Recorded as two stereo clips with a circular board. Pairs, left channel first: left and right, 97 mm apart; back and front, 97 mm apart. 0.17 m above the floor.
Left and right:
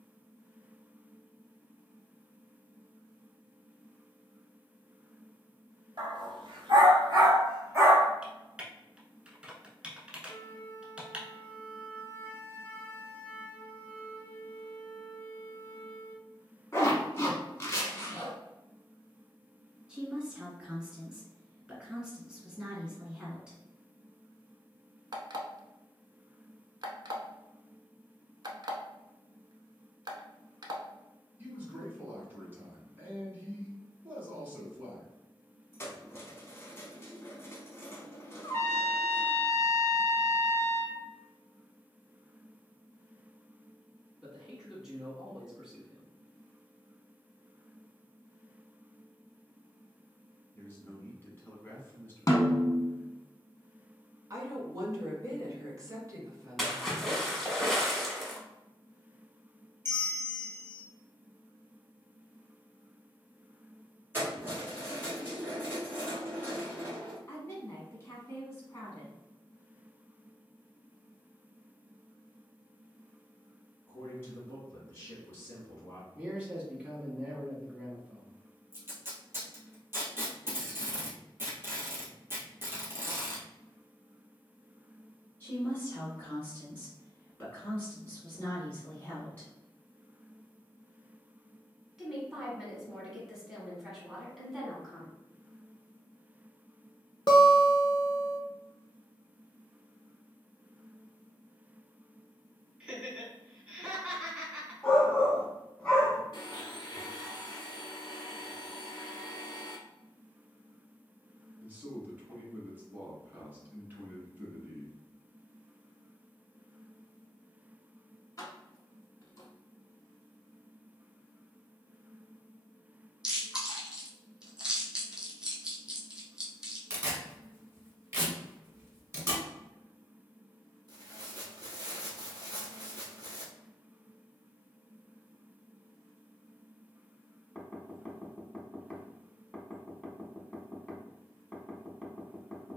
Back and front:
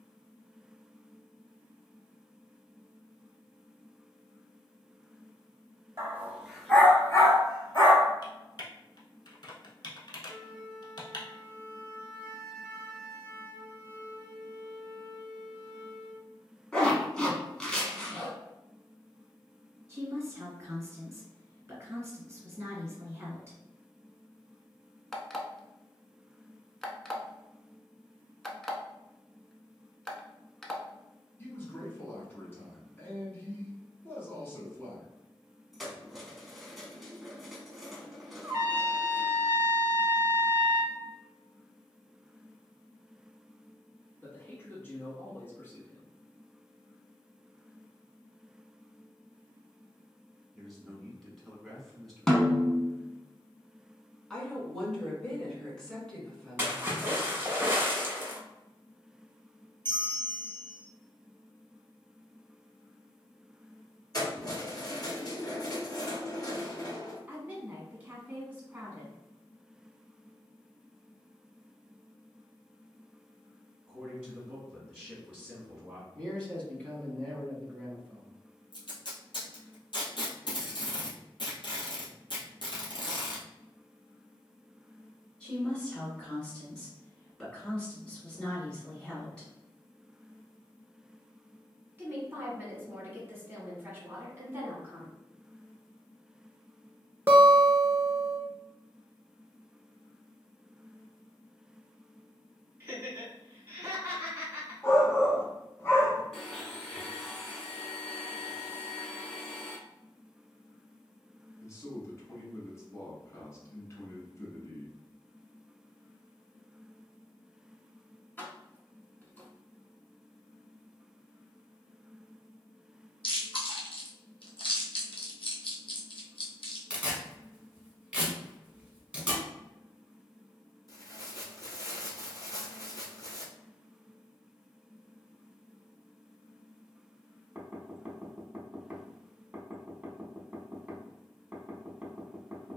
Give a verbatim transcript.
She must help Constance, but Constance was not easily helped. He was grateful after a time, and he was also flattered. But the hatred of Juno always pursued him. There is no need to telegraph for Mister I don't wonder a bit at her accepting a fellow. At midnight, the cafe was crowded. According to the booklet, the ship was simple to operate. Mears has become enamored of the gramophone. She must help Constance, but Constance was not easily helped. Give me five minutes more to get this film in fresh water, and then I'll come. And so the twenty minutes long passed into an infinity.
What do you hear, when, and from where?
6.0 s a dog barking: 55° right, 0.9 m; by 8.1 s 155° right, 1.4 m
8.2 s typing on a keyboard: 165° right, 0.7 m
10.2 s a flute: 50° left, 1.0 m
16.7 s a zipper: 105° left, 0.9 m
19.9 s a woman speaking: 20° right, 1.6 m
25.1 s an alarm clock: 95° right, 0.5 m
31.4 s a man speaking: 135° right, 1.3 m
35.7 s keys jangling: 90° left, 0.7 m
38.4 s a trumpet: 55° left, 0.8 m
44.2 s a man speaking: 165° right, 1.3 m
50.5 s a man speaking: 95° left, 1.1 m
52.3 s a snare drum: 100° left, 0.7 m
54.3 s a woman speaking: 105° right, 1.3 m
56.6 s a splash: straight ahead, 0.9 m
59.9 s a bell: 30° left, 0.6 m
64.1 s keys jangling: 150° right, 1.8 m
67.3 s a woman speaking: 60° left, 1.3 m
73.9 s a man speaking: 70° left, 1.5 m
76.2 s a man speaking: 130° right, 1.0 m
78.7 s tape being pulled: 155° right, 1.3 m
85.4 s a woman speaking: 115° left, 1.4 m
92.0 s a woman speaking: 15° right, 1.3 m
97.3 s a guitar: 65° left, 0.6 m
102.8 s laughter: 30° right, 1.2 m
104.8 s a shout: 155° left, 1.2 m
106.3 s a blender: 95° left, 1.0 m
111.6 s a man speaking: 145° right, 1.3 m
118.4 s keys jangling: 120° left, 1.0 m
123.2 s chewing: 175° right, 1.0 m
126.9 s tearing paper: 65° right, 1.2 m
130.9 s tearing paper: 130° right, 1.1 m
137.6 s knocking: 25° left, 0.7 m